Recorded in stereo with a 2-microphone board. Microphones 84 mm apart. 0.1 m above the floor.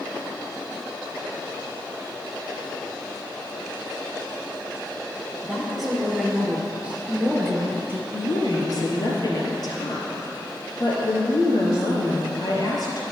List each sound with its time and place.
5.4 s a woman speaking: centre (ahead or behind), 2.5 m; by 8.0 s 25° right (ahead or behind), 1.2 m
8.1 s a woman speaking: 55° left (ahead or behind), 2.0 m